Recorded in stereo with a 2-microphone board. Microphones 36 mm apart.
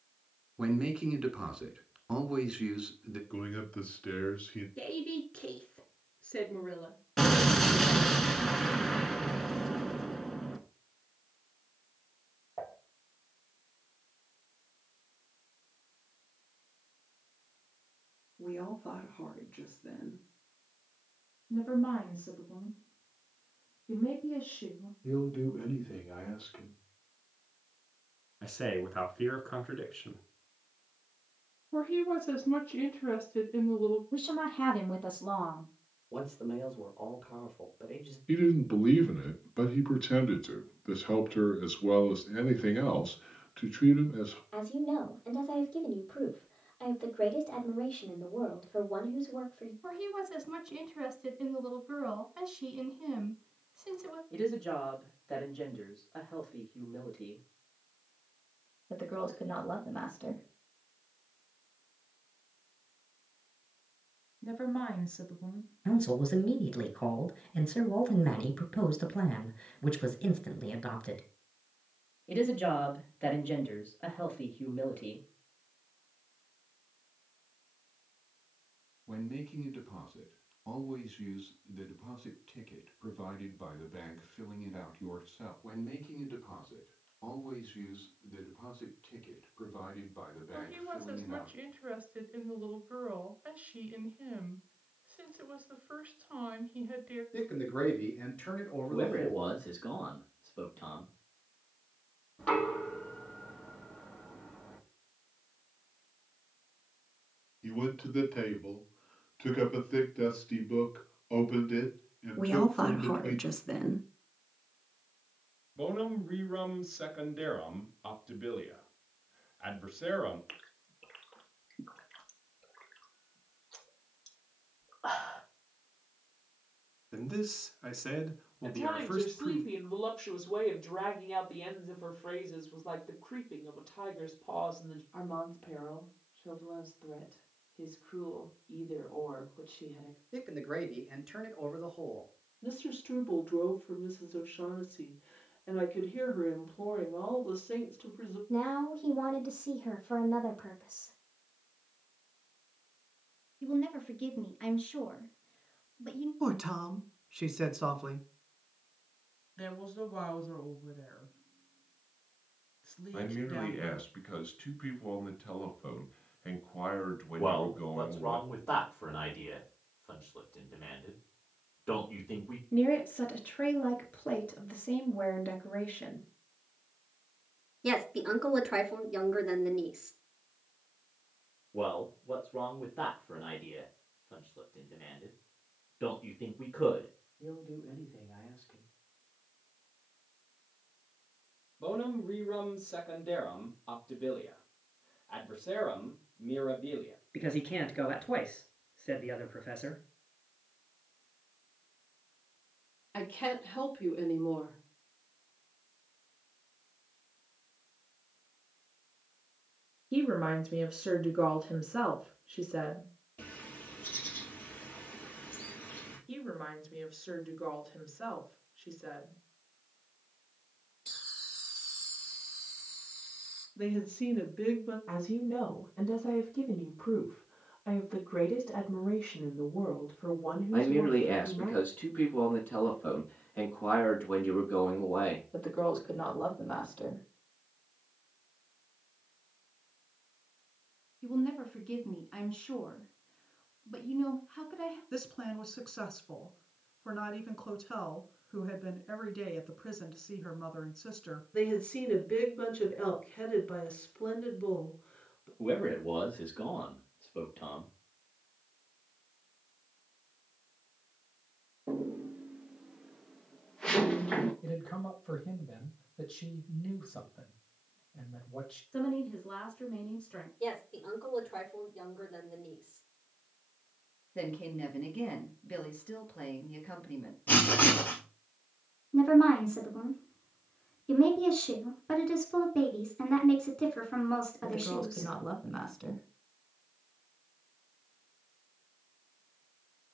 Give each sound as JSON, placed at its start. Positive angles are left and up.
{"t": 0.6, "sound": "a man speaking", "side_deg": -20, "distance_m": 1.2}
{"t": 3.3, "sound": "a man speaking", "side_deg": 35, "distance_m": 1.4}
{"t": 4.8, "sound": "a woman speaking", "side_deg": 40, "distance_m": 2.5}
{"t": 7.2, "sound": "an explosion", "side_deg": 10, "distance_m": 0.8}
{"t": 12.6, "sound": "dishes clattering", "side_deg": 45, "distance_m": 3.0}
{"t": 18.4, "sound": "a woman speaking", "side_deg": 55, "distance_m": 2.5}
{"t": 21.5, "sound": "a woman speaking", "side_deg": 45, "distance_m": 1.5}
{"t": 25.0, "sound": "a man speaking", "side_deg": 25, "distance_m": 3.5}
{"t": 28.4, "sound": "a man speaking", "side_deg": 5, "distance_m": 1.5}
{"t": 31.7, "sound": "a woman speaking", "side_deg": 60, "distance_m": 2.5}
{"t": 34.1, "sound": "a woman speaking", "side_deg": 45, "distance_m": 4.0}
{"t": 36.1, "sound": "a man speaking", "side_deg": 15, "distance_m": 3.0}
{"t": 38.3, "sound": "a man speaking", "side_deg": 20, "distance_m": 2.0}
{"t": 44.5, "sound": "a woman speaking", "side_deg": 30, "distance_m": 4.5}
{"t": 49.8, "sound": "a woman speaking", "side_deg": -10, "distance_m": 1.4}
{"t": 54.3, "sound": "a woman speaking", "side_deg": 25, "distance_m": 4.5}
{"t": 58.9, "sound": "a woman speaking", "side_deg": 40, "distance_m": 3.0}
{"t": 64.4, "sound": "a woman speaking", "side_deg": 30, "distance_m": 1.6}
{"t": 65.8, "sound": "a man speaking", "side_deg": 35, "distance_m": 1.9}
{"t": 72.3, "sound": "a woman speaking", "side_deg": 50, "distance_m": 3.0}
{"t": 79.1, "sound": "a man speaking", "side_deg": 10, "distance_m": 3.0}
{"t": 85.6, "sound": "a man speaking", "side_deg": 50, "distance_m": 4.0}
{"t": 90.5, "sound": "a woman speaking", "side_deg": -40, "distance_m": 1.5}
{"t": 97.3, "sound": "a man speaking", "side_deg": 45, "distance_m": 2.5}
{"t": 98.9, "sound": "a man speaking", "side_deg": 50, "distance_m": 3.5}
{"t": 102.4, "sound": "knocking", "side_deg": 35, "distance_m": 3.5}
{"t": 107.6, "sound": "a man speaking", "side_deg": 25, "distance_m": 3.0}
{"t": 112.4, "sound": "a woman speaking", "side_deg": 10, "distance_m": 1.1}
{"t": 115.8, "sound": "a man speaking", "side_deg": -5, "distance_m": 2.0}
{"t": 120.5, "sound": "a gasp", "side_deg": 10, "distance_m": 1.6}
{"t": 127.1, "sound": "a man speaking", "side_deg": 5, "distance_m": 1.4}
{"t": 128.6, "sound": "a woman speaking", "side_deg": 15, "distance_m": 5.0}
{"t": 135.1, "sound": "a woman speaking", "side_deg": 50, "distance_m": 4.0}
{"t": 140.3, "sound": "a man speaking", "side_deg": -10, "distance_m": 1.7}
{"t": 142.6, "sound": "a woman speaking", "side_deg": 55, "distance_m": 3.0}
{"t": 148.5, "sound": "a woman speaking", "side_deg": 40, "distance_m": 3.5}
{"t": 153.6, "sound": "a woman speaking", "side_deg": 30, "distance_m": 2.0}
{"t": 156.4, "sound": "a man speaking", "side_deg": -10, "distance_m": 1.0}
{"t": 159.6, "sound": "a woman speaking", "side_deg": 30, "distance_m": 1.8}
{"t": 163.1, "sound": "a man speaking", "side_deg": 35, "distance_m": 1.8}
{"t": 167.4, "sound": "a man speaking", "side_deg": 45, "distance_m": 5.0}
{"t": 172.7, "sound": "a woman speaking", "side_deg": 50, "distance_m": 2.5}
{"t": 177.8, "sound": "a woman speaking", "side_deg": -5, "distance_m": 1.8}
{"t": 181.7, "sound": "a man speaking", "side_deg": 50, "distance_m": 2.0}
{"t": 187.4, "sound": "a man speaking", "side_deg": 45, "distance_m": 5.0}
{"t": 191.8, "sound": "a man speaking", "side_deg": 35, "distance_m": 4.0}
{"t": 197.3, "sound": "a man speaking", "side_deg": 30, "distance_m": 2.5}
{"t": 203.1, "sound": "a woman speaking", "side_deg": 60, "distance_m": 3.0}
{"t": 210.1, "sound": "a woman speaking", "side_deg": -5, "distance_m": 1.3}
{"t": 213.4, "sound": "a bird", "side_deg": 70, "distance_m": 1.9}
{"t": 216.3, "sound": "a woman speaking", "side_deg": 5, "distance_m": 2.0}
{"t": 221.1, "sound": "laughter", "side_deg": 25, "distance_m": 3.5}
{"t": 223.8, "sound": "a woman speaking", "side_deg": 30, "distance_m": 2.5}
{"t": 225.1, "sound": "a woman speaking", "side_deg": 40, "distance_m": 4.0}
{"t": 230.7, "sound": "a man speaking", "side_deg": 50, "distance_m": 3.5}
{"t": 235.5, "sound": "a woman speaking", "side_deg": 40, "distance_m": 5.0}
{"t": 241.2, "sound": "a woman speaking", "side_deg": 25, "distance_m": 1.2}
{"t": 245.1, "sound": "a woman speaking", "side_deg": 15, "distance_m": 1.8}
{"t": 251.5, "sound": "a woman speaking", "side_deg": 40, "distance_m": 2.5}
{"t": 255.6, "sound": "a man speaking", "side_deg": 40, "distance_m": 4.0}
{"t": 261.9, "sound": "footsteps", "side_deg": -50, "distance_m": 1.1}
{"t": 264.6, "sound": "a man speaking", "side_deg": 25, "distance_m": 5.0}
{"t": 268.9, "sound": "a woman speaking", "side_deg": 30, "distance_m": 1.5}
{"t": 270.6, "sound": "a woman speaking", "side_deg": 30, "distance_m": 5.0}
{"t": 274.4, "sound": "a woman speaking", "side_deg": 40, "distance_m": 2.5}
{"t": 277.5, "sound": "writing", "side_deg": 55, "distance_m": 1.8}
{"t": 279.1, "sound": "a woman speaking", "side_deg": 25, "distance_m": 1.3}
{"t": 284.6, "sound": "a woman speaking", "side_deg": 10, "distance_m": 1.4}